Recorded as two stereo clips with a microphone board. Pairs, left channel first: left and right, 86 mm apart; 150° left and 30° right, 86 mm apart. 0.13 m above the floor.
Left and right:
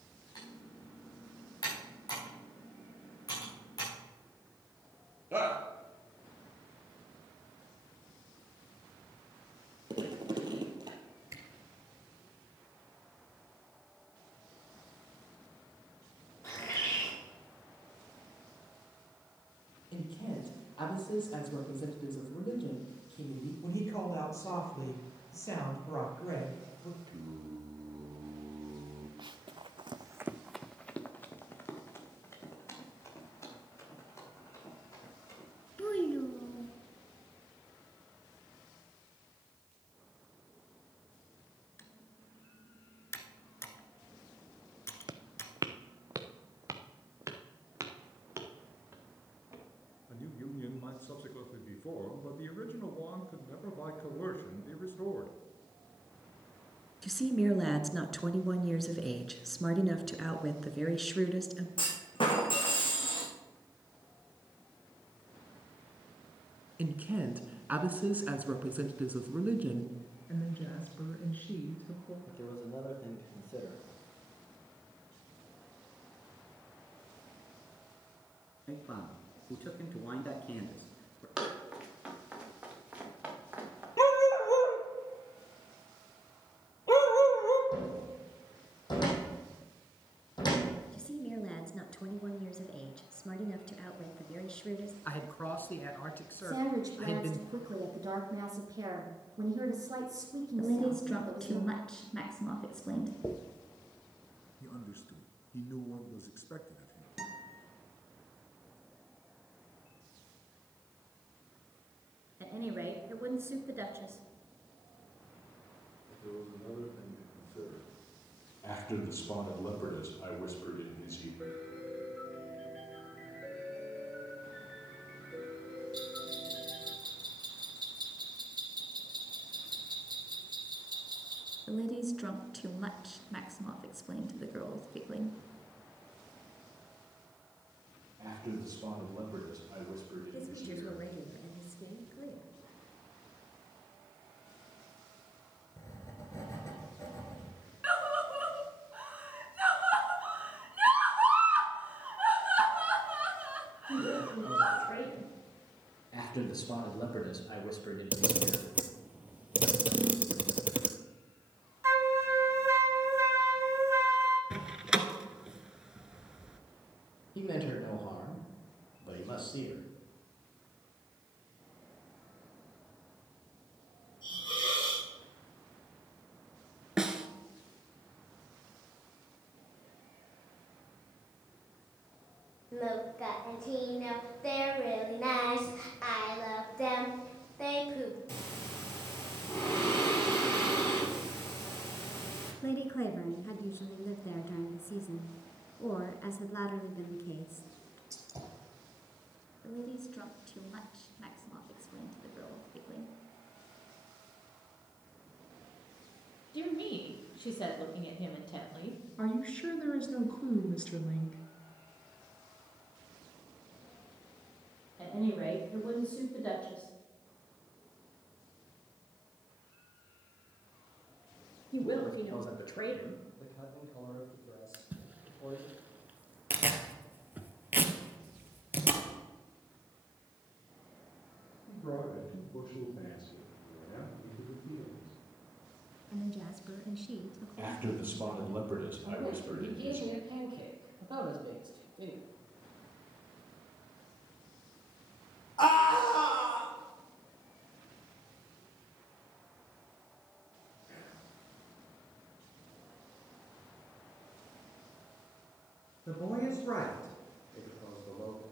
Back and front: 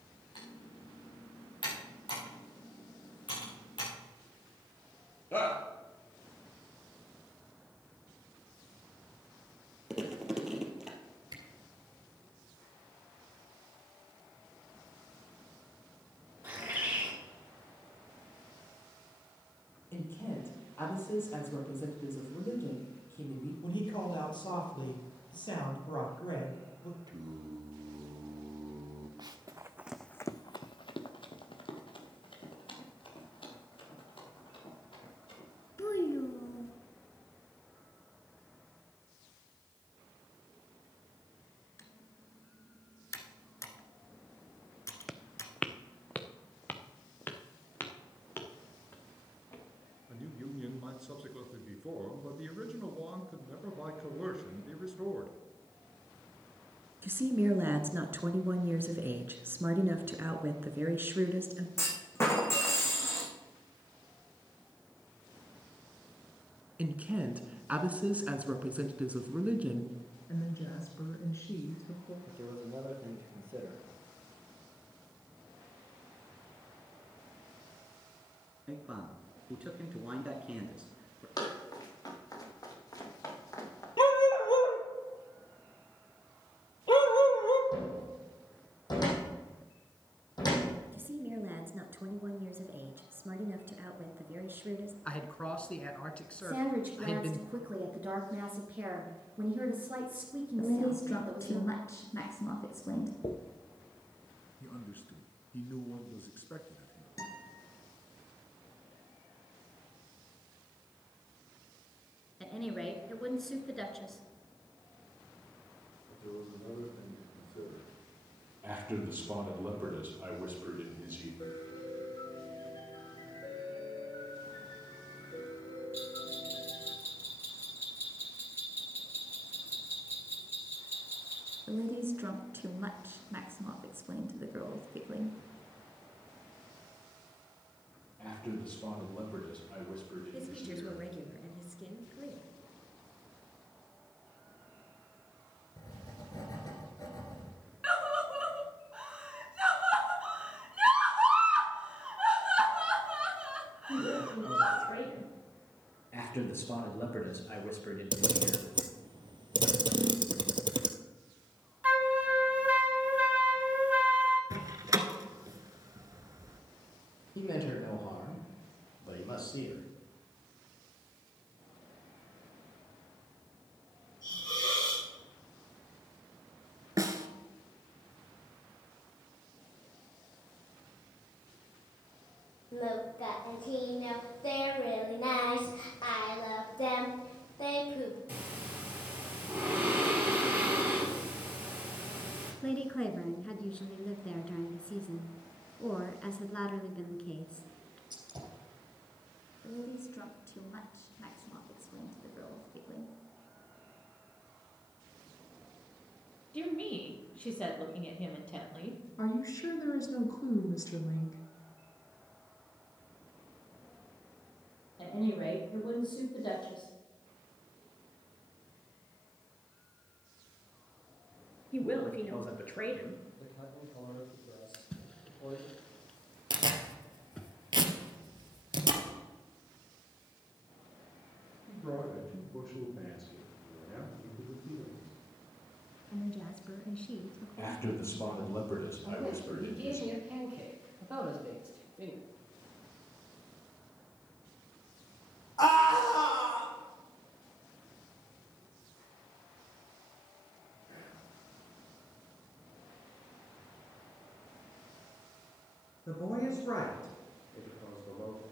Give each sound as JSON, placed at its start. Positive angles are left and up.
{"t": 0.3, "sound": "typing on a keyboard", "azimuth_deg": 130, "distance_m": 6.5}
{"t": 5.3, "sound": "a shout", "azimuth_deg": -150, "distance_m": 2.5}
{"t": 9.9, "sound": "chewing", "azimuth_deg": -115, "distance_m": 2.5}
{"t": 11.3, "sound": "a camera shutter", "azimuth_deg": -45, "distance_m": 3.0}
{"t": 16.4, "sound": "a bird", "azimuth_deg": 35, "distance_m": 4.0}
{"t": 19.9, "sound": "a woman speaking", "azimuth_deg": 85, "distance_m": 4.0}
{"t": 23.6, "sound": "a man speaking", "azimuth_deg": 140, "distance_m": 4.0}
{"t": 27.1, "sound": "singing", "azimuth_deg": -60, "distance_m": 1.5}
{"t": 29.2, "sound": "running footsteps", "azimuth_deg": -65, "distance_m": 1.1}
{"t": 35.8, "sound": "a child speaking", "azimuth_deg": 150, "distance_m": 0.7}
{"t": 41.8, "sound": "typing on a keyboard", "azimuth_deg": 125, "distance_m": 1.2}
{"t": 45.1, "sound": "footsteps", "azimuth_deg": -120, "distance_m": 0.5}
{"t": 50.1, "sound": "a man speaking", "azimuth_deg": 50, "distance_m": 1.6}
{"t": 57.0, "sound": "a woman speaking", "azimuth_deg": 5, "distance_m": 1.2}
{"t": 61.8, "sound": "a clunk", "azimuth_deg": 90, "distance_m": 2.5}
{"t": 66.8, "sound": "a woman speaking", "azimuth_deg": -65, "distance_m": 1.1}
{"t": 70.3, "sound": "a woman speaking", "azimuth_deg": 140, "distance_m": 1.5}
{"t": 72.3, "sound": "a man speaking", "azimuth_deg": 30, "distance_m": 2.5}
{"t": 78.7, "sound": "a man speaking", "azimuth_deg": 35, "distance_m": 1.3}
{"t": 81.4, "sound": "running footsteps", "azimuth_deg": -175, "distance_m": 5.5}
{"t": 84.0, "sound": "a dog barking", "azimuth_deg": 130, "distance_m": 1.2}
{"t": 87.7, "sound": "a cupboard door", "azimuth_deg": 115, "distance_m": 4.0}
{"t": 90.9, "sound": "a woman speaking", "azimuth_deg": 15, "distance_m": 1.3}
{"t": 95.0, "sound": "a man speaking", "azimuth_deg": 95, "distance_m": 1.1}
{"t": 96.4, "sound": "a woman speaking", "azimuth_deg": -90, "distance_m": 1.8}
{"t": 100.6, "sound": "a woman speaking", "azimuth_deg": 165, "distance_m": 1.4}
{"t": 103.2, "sound": "a dropped coin", "azimuth_deg": 155, "distance_m": 1.3}
{"t": 104.6, "sound": "a man speaking", "azimuth_deg": 105, "distance_m": 1.2}
{"t": 107.2, "sound": "a guitar", "azimuth_deg": -175, "distance_m": 2.5}
{"t": 112.4, "sound": "a woman speaking", "azimuth_deg": -125, "distance_m": 1.7}
{"t": 116.1, "sound": "a man speaking", "azimuth_deg": 150, "distance_m": 5.5}
{"t": 118.6, "sound": "a man speaking", "azimuth_deg": 35, "distance_m": 4.0}
{"t": 121.4, "sound": "a piano", "azimuth_deg": 175, "distance_m": 5.0}
{"t": 125.9, "sound": "a bell", "azimuth_deg": -90, "distance_m": 3.0}
{"t": 131.7, "sound": "a woman speaking", "azimuth_deg": 0, "distance_m": 1.4}
{"t": 138.2, "sound": "a man speaking", "azimuth_deg": -140, "distance_m": 3.5}
{"t": 140.3, "sound": "a woman speaking", "azimuth_deg": 55, "distance_m": 1.9}
{"t": 145.8, "sound": "writing", "azimuth_deg": 125, "distance_m": 2.0}
{"t": 147.8, "sound": "a scream", "azimuth_deg": -75, "distance_m": 1.1}
{"t": 153.9, "sound": "a woman speaking", "azimuth_deg": 145, "distance_m": 3.5}
{"t": 156.1, "sound": "a man speaking", "azimuth_deg": 95, "distance_m": 2.5}
{"t": 158.1, "sound": "a camera shutter", "azimuth_deg": -20, "distance_m": 0.8}
{"t": 161.8, "sound": "a flute", "azimuth_deg": -90, "distance_m": 1.2}
{"t": 164.5, "sound": "a door slam", "azimuth_deg": -15, "distance_m": 1.1}
{"t": 167.3, "sound": "a man speaking", "azimuth_deg": 115, "distance_m": 3.0}
{"t": 174.2, "sound": "a hiss", "azimuth_deg": 115, "distance_m": 5.0}
{"t": 177.0, "sound": "a snare drum", "azimuth_deg": -10, "distance_m": 1.0}
{"t": 182.7, "sound": "singing", "azimuth_deg": 170, "distance_m": 3.0}
{"t": 188.3, "sound": "breathing", "azimuth_deg": 35, "distance_m": 3.0}
{"t": 192.6, "sound": "a woman speaking", "azimuth_deg": 85, "distance_m": 1.2}
{"t": 198.1, "sound": "a gunshot", "azimuth_deg": -45, "distance_m": 3.0}
{"t": 199.6, "sound": "a woman speaking", "azimuth_deg": 165, "distance_m": 1.8}
{"t": 206.5, "sound": "a woman speaking", "azimuth_deg": 75, "distance_m": 3.0}
{"t": 209.2, "sound": "a woman speaking", "azimuth_deg": 160, "distance_m": 1.4}
{"t": 215.0, "sound": "a woman speaking", "azimuth_deg": 165, "distance_m": 4.5}
{"t": 221.7, "sound": "a woman speaking", "azimuth_deg": 85, "distance_m": 2.0}
{"t": 223.4, "sound": "a man speaking", "azimuth_deg": 135, "distance_m": 3.5}
{"t": 224.7, "sound": "a splash", "azimuth_deg": -145, "distance_m": 1.1}
{"t": 226.5, "sound": "tearing paper", "azimuth_deg": -25, "distance_m": 1.5}
{"t": 231.7, "sound": "a man speaking", "azimuth_deg": 65, "distance_m": 4.0}
{"t": 236.1, "sound": "a woman speaking", "azimuth_deg": -170, "distance_m": 1.0}
{"t": 237.6, "sound": "a man speaking", "azimuth_deg": -155, "distance_m": 3.0}
{"t": 239.0, "sound": "a man speaking", "azimuth_deg": -95, "distance_m": 3.0}
{"t": 245.6, "sound": "a scream", "azimuth_deg": 110, "distance_m": 5.5}
{"t": 250.9, "sound": "whispering", "azimuth_deg": 140, "distance_m": 3.0}
{"t": 256.1, "sound": "a man speaking", "azimuth_deg": 125, "distance_m": 2.0}